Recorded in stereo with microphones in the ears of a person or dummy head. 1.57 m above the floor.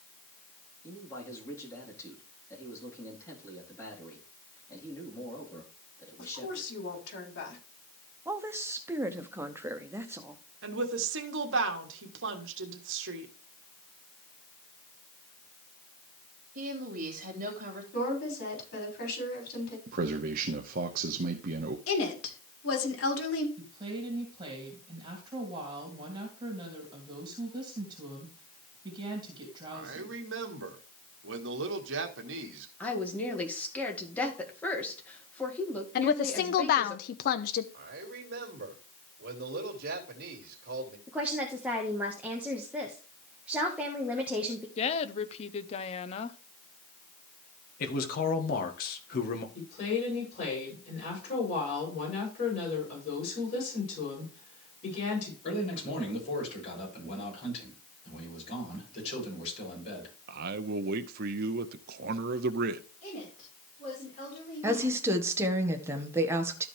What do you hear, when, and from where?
0.8 s a man speaking: 15° left (ahead or behind), 3.5 m
6.2 s a woman speaking: 70° left (ahead or behind), 3.5 m
8.2 s a woman speaking: 10° right (ahead or behind), 0.8 m
10.6 s a woman speaking: 80° right, 1.4 m
16.6 s a woman speaking: 50° right (ahead or behind), 2.5 m
17.9 s a woman speaking: 60° left (ahead or behind), 6 m
19.9 s a man speaking: 55° right (ahead or behind), 0.8 m
21.9 s a woman speaking: 85° left, 2.5 m
23.6 s a woman speaking: 20° right (ahead or behind), 3 m
29.7 s a man speaking: 75° right (ahead or behind), 1.4 m
32.8 s a woman speaking: 10° left (ahead or behind), 2.0 m
36.0 s a woman speaking: 55° left (ahead or behind), 0.7 m
37.7 s a man speaking: 60° right (ahead or behind), 2.5 m
41.1 s a woman speaking: 5° right (ahead or behind), 1.4 m
44.8 s a woman speaking: 35° left (ahead or behind), 0.7 m
47.8 s a man speaking: 60° left (ahead or behind), 1.7 m
49.5 s a woman speaking: 40° left (ahead or behind), 6.5 m
55.4 s a man speaking: 40° left (ahead or behind), 6 m
60.3 s a man speaking: 60° right (ahead or behind), 0.7 m
63.0 s a woman speaking: 45° left (ahead or behind), 5 m
64.6 s a woman speaking: 15° right (ahead or behind), 1.4 m